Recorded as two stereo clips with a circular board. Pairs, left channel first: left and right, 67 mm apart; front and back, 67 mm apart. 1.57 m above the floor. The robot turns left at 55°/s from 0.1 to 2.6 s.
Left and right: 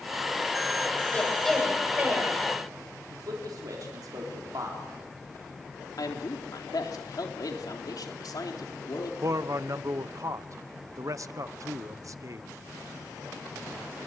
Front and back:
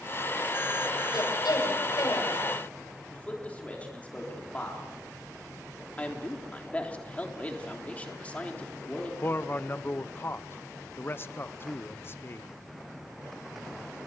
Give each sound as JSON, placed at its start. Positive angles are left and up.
{"t": 1.1, "sound": "a woman speaking", "azimuth_deg": 20, "distance_m": 7.5}
{"t": 3.1, "sound": "a man speaking", "azimuth_deg": -70, "distance_m": 4.5}
{"t": 6.0, "sound": "a man speaking", "azimuth_deg": 70, "distance_m": 3.5}
{"t": 9.2, "sound": "a man speaking", "azimuth_deg": -55, "distance_m": 1.0}